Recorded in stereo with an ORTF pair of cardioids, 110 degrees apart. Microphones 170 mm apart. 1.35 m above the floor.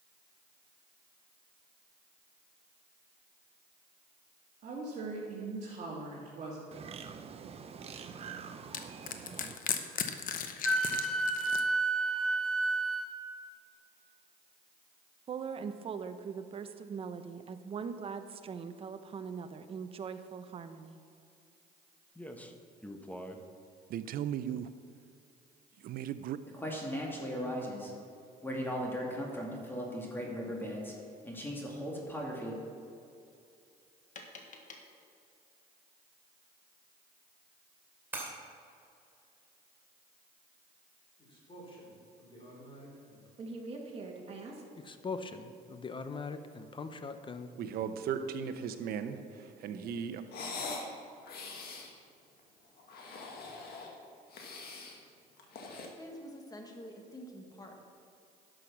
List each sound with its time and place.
4.6 s a woman speaking: 45° right, 2.5 m
6.7 s a bird: 35° right, 0.8 m
8.7 s crushing: 55° left, 0.9 m
10.6 s a flute: 5° left, 1.0 m
15.3 s a woman speaking: 35° right, 0.8 m
22.1 s a man speaking: 10° left, 1.1 m
23.9 s a man speaking: 65° right, 0.5 m
26.5 s a man speaking: 10° left, 2 m
34.1 s tapping: 50° left, 1.5 m
38.1 s breaking glass: 15° right, 2.5 m
41.2 s a man speaking: 30° left, 4 m
43.4 s a woman speaking: 35° right, 2.5 m
44.8 s a man speaking: 30° left, 0.8 m
47.6 s a man speaking: 65° right, 0.9 m
50.3 s breathing: 65° left, 1.7 m
56.0 s a woman speaking: 20° left, 1.6 m